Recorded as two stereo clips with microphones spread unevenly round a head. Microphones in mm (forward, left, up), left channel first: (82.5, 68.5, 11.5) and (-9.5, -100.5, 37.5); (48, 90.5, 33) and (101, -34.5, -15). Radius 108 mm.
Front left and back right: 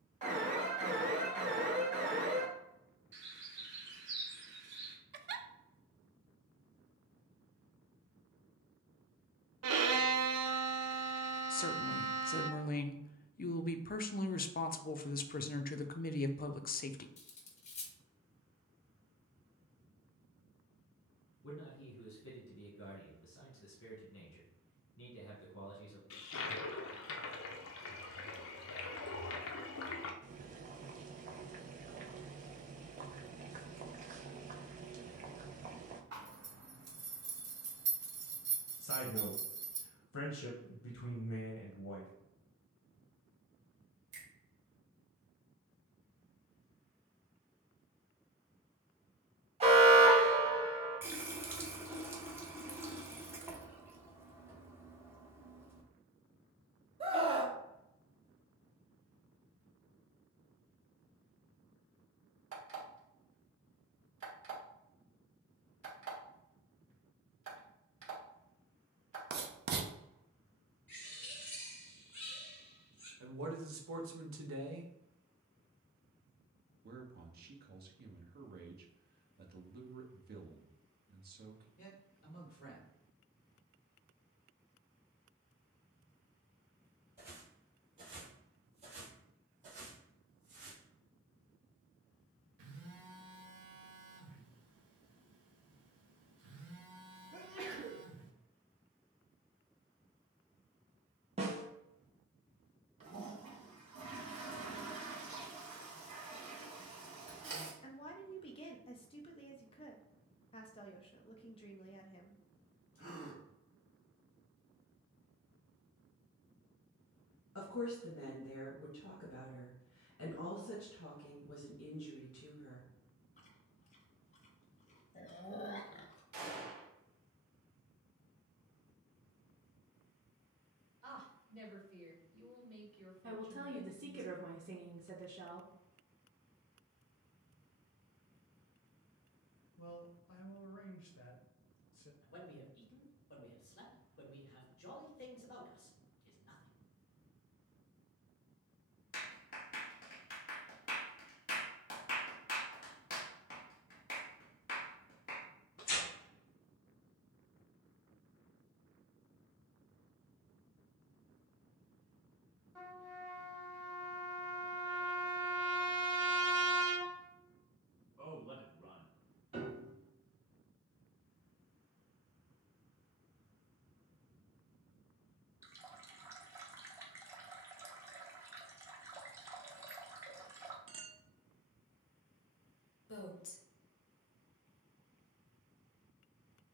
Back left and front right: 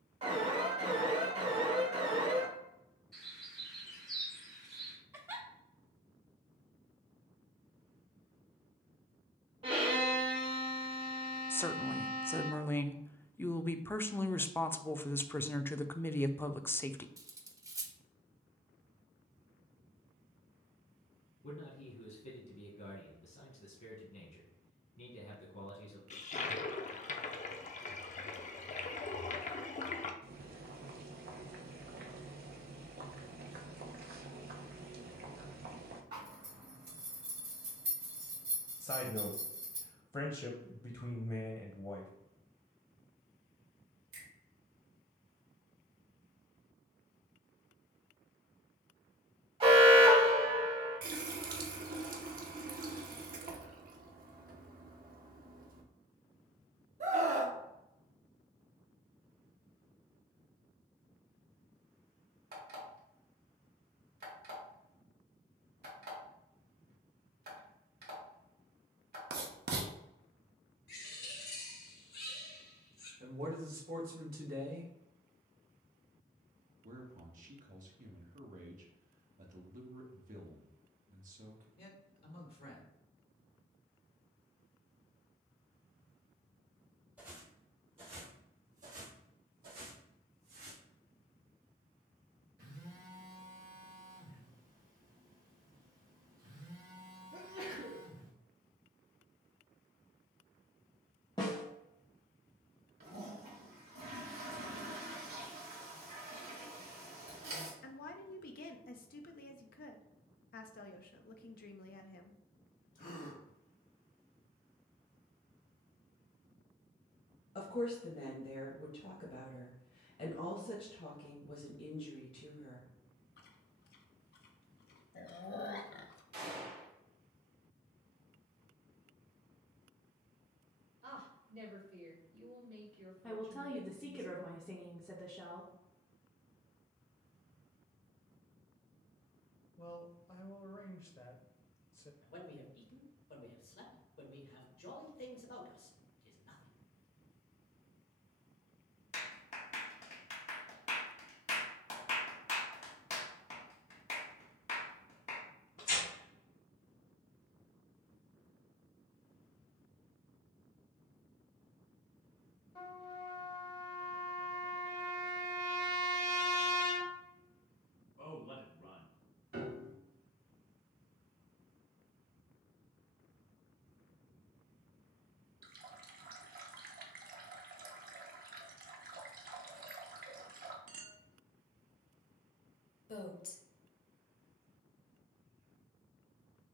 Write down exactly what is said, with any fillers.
Certainly, said Marlene. You will be personally responsible for this prisoner to the Committee of Public Safety. Would not he who is fitted to be a guardian, besides the spirited nature, need to have the qualities of... Side note, friendship between man and wife. And what is the sportsman today? Whereupon she calls him in her rage a deliberate villain, and so... Yet among friends. As stupidly as you could, asked Alyosha, looking dreamily at him. Of course the man there would talk about her, and all such talking was an injury to her. Ah, never fear. You will make your fortune. I will tell you the secret of my singing, said the shell. Well, I will arrange that. Sit. When we have eaten, when we have slept, when we have jolly things about us, it is nothing. Boat.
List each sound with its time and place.
0.2 s an alarm: 65° right, 1.9 m
3.1 s a bird: 160° right, 0.9 m
5.1 s a giggle: 110° right, 0.5 m
9.6 s a violin: 125° right, 0.7 m
11.5 s a woman speaking: 30° left, 0.5 m
17.2 s cutlery clinking: 10° left, 0.7 m
21.4 s a man speaking: 85° left, 1.6 m
26.1 s a toilet flushing: 75° left, 0.6 m
30.2 s boiling: 90° right, 0.6 m
36.1 s a zipper: 85° right, 1.6 m
38.8 s a man speaking: 60° left, 0.8 m
44.1 s a finger snap: 85° right, 1.8 m
49.6 s an alarm: 60° right, 1.4 m
51.0 s a running tap: 50° right, 0.9 m
57.0 s a scream: 55° right, 0.9 m
62.5 s an alarm clock: 70° right, 2 m
69.3 s writing: 85° right, 0.7 m
70.9 s a bird: 145° left, 1.6 m
73.2 s a man speaking: 105° right, 1.1 m
76.8 s a man speaking: 80° right, 1.0 m
81.8 s a man speaking: 115° left, 2 m
87.2 s footsteps: 170° right, 1.6 m; by 90.8 s 80° right, 3 m
92.6 s a phone buzzing: 95° right, 1.5 m
97.3 s a sneeze: 90° right, 2.5 m
101.4 s a snare drum: straight behind, 0.7 m
103.0 s a toilet flushing: 70° right, 2.5 m
107.8 s a woman speaking: 130° left, 0.6 m
113.0 s a gasp: 120° left, 1.2 m
117.5 s a woman speaking: 90° left, 1.4 m
123.4 s chewing: 115° left, 0.6 m
126.3 s a gunshot: 85° right, 1.8 m
131.0 s a woman speaking: 65° right, 2 m
133.2 s a woman speaking: 170° right, 0.8 m
139.8 s a man speaking: 65° left, 0.8 m
142.2 s a man speaking: 105° left, 1.7 m
149.1 s a clap: 115° left, 1.2 m
155.8 s tearing paper: 115° left, 1.4 m
162.8 s a trumpet: 155° left, 1.5 m
168.2 s a man speaking: 155° left, 1.4 m
169.5 s a piano: 70° right, 1.1 m
175.6 s a running tap: 45° right, 0.8 m
180.9 s a clink: 95° right, 0.6 m
183.1 s a woman speaking: 85° left, 1.1 m